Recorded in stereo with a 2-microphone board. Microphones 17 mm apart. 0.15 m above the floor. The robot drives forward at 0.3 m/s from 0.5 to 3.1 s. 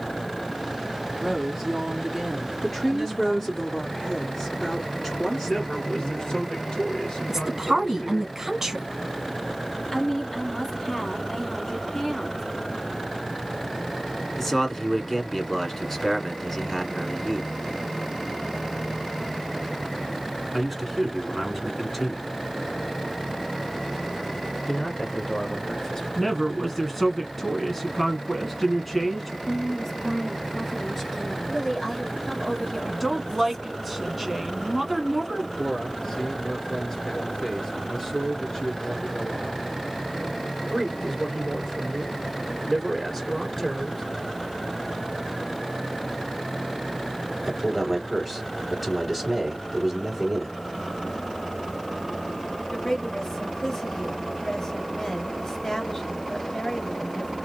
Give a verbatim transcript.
Rose yawned again. The trees rose above our heads about twice. Never was there so victorious. It's the party and the country. I mean, I must have a hundred pounds. He saw that he would again be obliged to experiment as he had in early youth. I used to hear you when I was making tea. He knocked at the door when breakfast. Never was there so victorious a conquest and a change. When I was born in Carthage, Lily, I have come over here. I don't like it, said Jane. Mother never. Cora, seeing her friend's pale face, I saw that she had wanted a lot. Greek is what he wants from me. Never ask her on terms. I pulled out my purse, but to my dismay, there was nothing in it. The rigorous simplicity of the dress of men established the very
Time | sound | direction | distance
1.2 | a woman speaking | 15° right (ahead or behind) | 1.3 m
2.6 | a woman speaking | 5° left (ahead or behind) | 1.7 m
5.4 | a man speaking | 55° left (ahead or behind) | 2 m
7.3 | a woman speaking | 20° right (ahead or behind) | 1.2 m
9.9 | a woman speaking | 35° left (ahead or behind) | 1.3 m
14.4 | a man speaking | 25° left (ahead or behind) | 1.4 m
20.5 | a man speaking | 5° left (ahead or behind) | 1.9 m
24.7 | a man speaking | 40° left (ahead or behind) | 1.8 m
26.2 | a man speaking | 5° left (ahead or behind) | 1.3 m
29.5 | a woman speaking | 20° left (ahead or behind) | 2 m
31.5 | a woman speaking | 35° left (ahead or behind) | 2.5 m
32.9 | a woman speaking | 5° left (ahead or behind) | 1.4 m
35.6 | a man speaking | 20° left (ahead or behind) | 2.5 m
40.6 | a man speaking | 10° left (ahead or behind) | 1.7 m
47.4 | a man speaking | 15° left (ahead or behind) | 1.9 m
52.7 | a woman speaking | 35° left (ahead or behind) | 2.5 m